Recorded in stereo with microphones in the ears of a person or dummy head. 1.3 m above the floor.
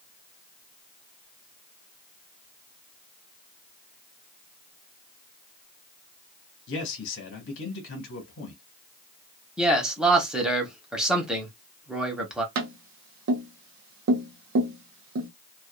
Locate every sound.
6.7 s a man speaking: 75° left (ahead or behind), 1.2 m
9.6 s a man speaking: centre (ahead or behind), 0.9 m
12.6 s tapping: 65° right (ahead or behind), 0.6 m